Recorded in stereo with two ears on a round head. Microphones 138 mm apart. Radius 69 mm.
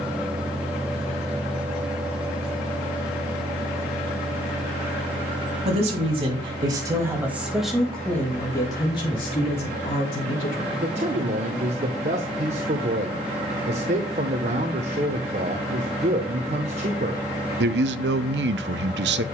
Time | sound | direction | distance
5.7 | a woman speaking | 45° right (ahead or behind) | 3 m
10.8 | a man speaking | 45° right (ahead or behind) | 1.0 m
17.6 | a man speaking | 80° right | 0.5 m